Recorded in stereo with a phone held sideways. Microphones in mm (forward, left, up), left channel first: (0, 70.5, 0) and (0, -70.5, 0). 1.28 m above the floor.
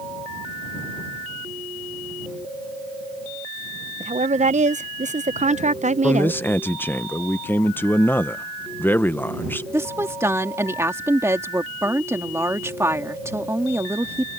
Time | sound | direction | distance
4.0 | a woman speaking | 55° right (ahead or behind) | ?
6.0 | a man speaking | 15° left (ahead or behind) | ?
9.7 | a woman speaking | 20° right (ahead or behind) | ?